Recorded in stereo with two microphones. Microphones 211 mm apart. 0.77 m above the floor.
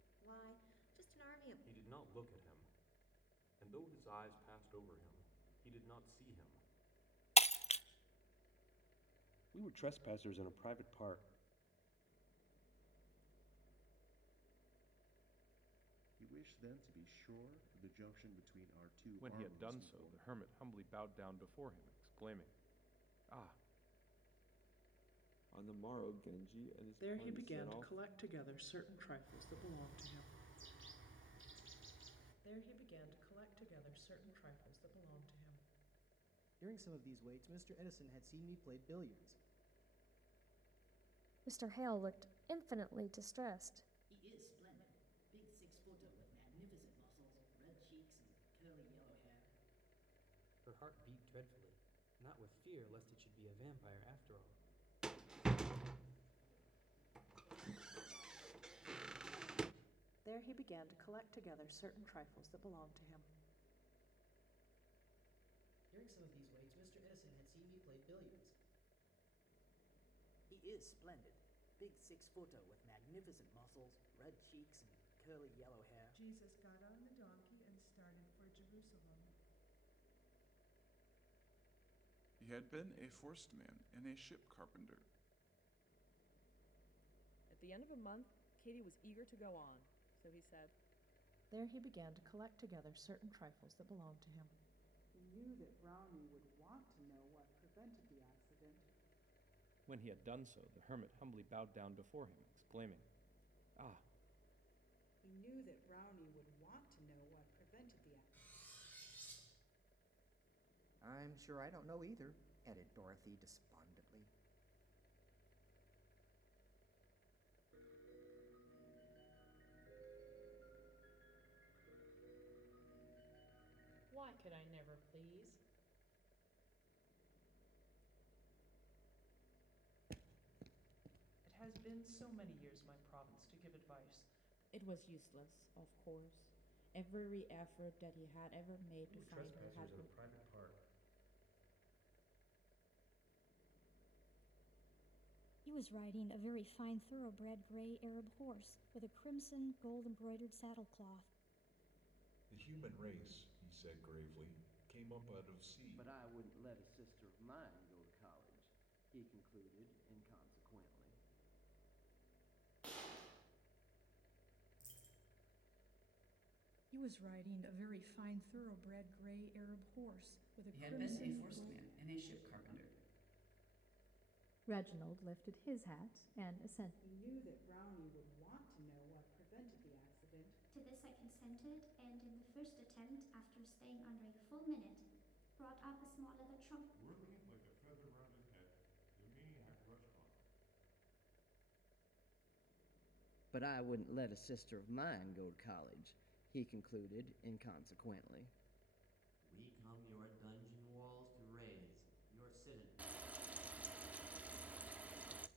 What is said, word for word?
Why, just an army of... He did not look at him, and though his eyes passed over him, he did not see him. We were trespassers in a private park. He wished then to be sure of the junction between our two armies. When he had done so, the hermit humbly bowed down before him, exclaiming, "Ah!" On the morrow, Genji and his There he began to off. collect together certain trifles that belonged to him. There he began to collect together certain trifles that belonged to him. During some of these waits, Mister Edison had seen me play billiards. Mister Hale looked infinitely distressed. He is splendid. Big six-footer with magnificent muscles, red cheeks, and curly yellow hair. Her heart beat dreadfully, not with fear lest it should be a vampire after all. There he began to collect together certain trifles that belonged to him. During some of these waits, Mister Edison had seen me play billiards. He is splendid. Big six-footer with magnificent muscles, red cheeks, and curly yellow hair. Jesus got on the donkey and started for Jerusalem. He had been a forestman and a ship carpenter. At the end of a month, Katie was eager to go on, so he said. There he began to collect together certain trifles that belonged to him. He knew that Brownie would want to know what prevented the accident. When he had done so, the hermit humbly bowed down before him, exclaiming, "Ah!" He knew that Brownie would want to know what prevented the accident. I'm sure I don't know either, added Dorothy despondently. Why could I never please? It has been so many years my province to give advice. It was useless, of course. Every effort that he had ever made to find her had been... a private park. He was riding a very fine thoroughbred gray Arab horse with a crimson gold-embroidered saddlecloth. The human race, he said gravely, came up out of sea. But I wouldn't let a sister of mine go to college, he concluded inconsequently. He was riding a very fine thoroughbred gray Arab horse with a he crimson... He had been a forestman and a ship carpenter. Reginald lifted his hat and assented. He knew that Brownie would want to know what prevented the accident. To this I consented, and in the first attempt, after staying under a full minute, brought up a small leather trunk. Working like a feather around his head, the maniac rushed on. But I wouldn't let a sister of mine go to college, he concluded inconsequently. We come your dungeon walls to raise, your citadel.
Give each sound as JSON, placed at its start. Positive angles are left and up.
{"t": 0.2, "sound": "a woman speaking", "side_deg": 65, "distance_m": 2.5}
{"t": 1.7, "sound": "a man speaking", "side_deg": 5, "distance_m": 3.0}
{"t": 7.4, "sound": "breaking glass", "side_deg": 30, "distance_m": 0.6}
{"t": 9.5, "sound": "a man speaking", "side_deg": 30, "distance_m": 1.0}
{"t": 16.2, "sound": "a man speaking", "side_deg": -60, "distance_m": 1.0}
{"t": 19.2, "sound": "a man speaking", "side_deg": -5, "distance_m": 0.9}
{"t": 25.5, "sound": "a man speaking", "side_deg": 30, "distance_m": 1.1}
{"t": 27.0, "sound": "a woman speaking", "side_deg": 70, "distance_m": 1.8}
{"t": 29.2, "sound": "a bird", "side_deg": -70, "distance_m": 2.5}
{"t": 32.4, "sound": "a woman speaking", "side_deg": 80, "distance_m": 3.0}
{"t": 36.6, "sound": "a man speaking", "side_deg": -15, "distance_m": 1.0}
{"t": 41.5, "sound": "a woman speaking", "side_deg": -15, "distance_m": 0.6}
{"t": 44.1, "sound": "a man speaking", "side_deg": -55, "distance_m": 7.5}
{"t": 50.7, "sound": "a man speaking", "side_deg": -25, "distance_m": 2.5}
{"t": 55.0, "sound": "a rattle", "side_deg": -5, "distance_m": 0.6}
{"t": 60.2, "sound": "a woman speaking", "side_deg": 15, "distance_m": 1.5}
{"t": 65.9, "sound": "a man speaking", "side_deg": -80, "distance_m": 3.5}
{"t": 70.5, "sound": "a man speaking", "side_deg": 15, "distance_m": 1.7}
{"t": 76.1, "sound": "a woman speaking", "side_deg": 80, "distance_m": 4.0}
{"t": 82.4, "sound": "a man speaking", "side_deg": 0, "distance_m": 1.2}
{"t": 87.5, "sound": "a woman speaking", "side_deg": 40, "distance_m": 0.7}
{"t": 91.5, "sound": "a woman speaking", "side_deg": -20, "distance_m": 1.0}
{"t": 95.1, "sound": "a woman speaking", "side_deg": -15, "distance_m": 2.5}
{"t": 99.9, "sound": "a man speaking", "side_deg": -35, "distance_m": 0.8}
{"t": 105.2, "sound": "a woman speaking", "side_deg": 45, "distance_m": 2.5}
{"t": 108.3, "sound": "cutlery clinking", "side_deg": 10, "distance_m": 7.5}
{"t": 111.0, "sound": "a man speaking", "side_deg": -15, "distance_m": 1.3}
{"t": 117.7, "sound": "a piano", "side_deg": -85, "distance_m": 8.5}
{"t": 124.1, "sound": "a woman speaking", "side_deg": -30, "distance_m": 2.5}
{"t": 130.1, "sound": "footsteps", "side_deg": -45, "distance_m": 1.0}
{"t": 131.5, "sound": "a woman speaking", "side_deg": -5, "distance_m": 4.0}
{"t": 134.7, "sound": "a woman speaking", "side_deg": 35, "distance_m": 0.9}
{"t": 139.1, "sound": "a man speaking", "side_deg": -80, "distance_m": 3.0}
{"t": 145.7, "sound": "a woman speaking", "side_deg": 30, "distance_m": 0.6}
{"t": 152.5, "sound": "a man speaking", "side_deg": -30, "distance_m": 3.5}
{"t": 156.0, "sound": "a woman speaking", "side_deg": -5, "distance_m": 1.9}
{"t": 162.8, "sound": "a gunshot", "side_deg": 5, "distance_m": 8.0}
{"t": 164.8, "sound": "a dropped coin", "side_deg": 35, "distance_m": 5.0}
{"t": 166.9, "sound": "a woman speaking", "side_deg": -50, "distance_m": 1.4}
{"t": 170.7, "sound": "a man speaking", "side_deg": -45, "distance_m": 7.0}
{"t": 174.7, "sound": "a woman speaking", "side_deg": 10, "distance_m": 0.9}
{"t": 177.0, "sound": "a woman speaking", "side_deg": 45, "distance_m": 2.5}
{"t": 180.7, "sound": "a woman speaking", "side_deg": 5, "distance_m": 8.0}
{"t": 186.9, "sound": "a man speaking", "side_deg": -40, "distance_m": 7.5}
{"t": 193.5, "sound": "a woman speaking", "side_deg": 45, "distance_m": 0.5}
{"t": 199.4, "sound": "a man speaking", "side_deg": -15, "distance_m": 7.0}
{"t": 203.0, "sound": "frying", "side_deg": -5, "distance_m": 1.1}